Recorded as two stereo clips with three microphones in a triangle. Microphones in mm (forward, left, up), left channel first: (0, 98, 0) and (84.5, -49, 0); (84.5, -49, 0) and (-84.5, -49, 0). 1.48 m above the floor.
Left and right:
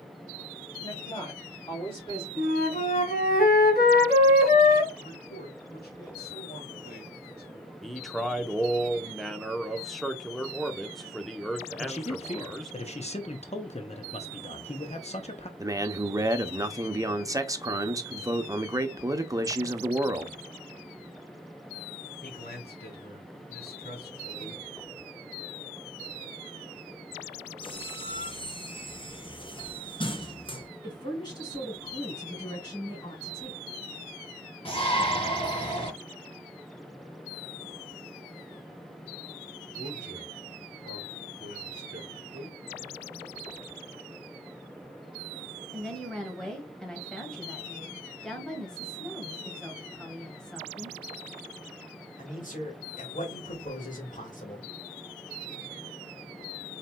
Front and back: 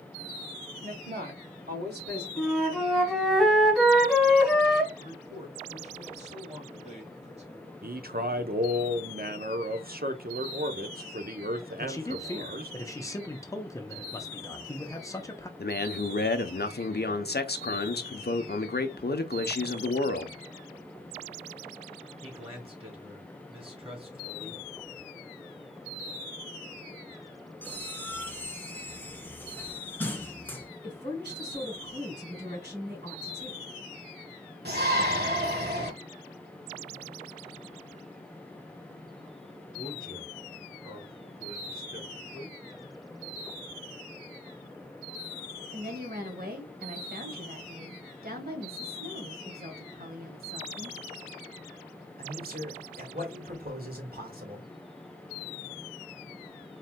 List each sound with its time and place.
0.8 s a woman speaking: straight behind, 2.5 m; by 2.3 s 175° left, 3.5 m
2.4 s a flute: 95° left, 1.4 m
4.9 s a man speaking: 135° left, 2 m
7.8 s a man speaking: 150° right, 0.7 m
11.8 s a man speaking: 70° left, 0.6 m
15.6 s a man speaking: 10° left, 0.7 m
22.2 s a man speaking: 125° left, 2 m
27.6 s a squeak: 75° left, 0.7 m
30.8 s a woman speaking: straight behind, 3.5 m
34.6 s a shout: 175° left, 1.9 m
39.8 s a man speaking: 120° left, 3 m
45.7 s a woman speaking: 155° right, 1.5 m
52.2 s a man speaking: 155° left, 1.9 m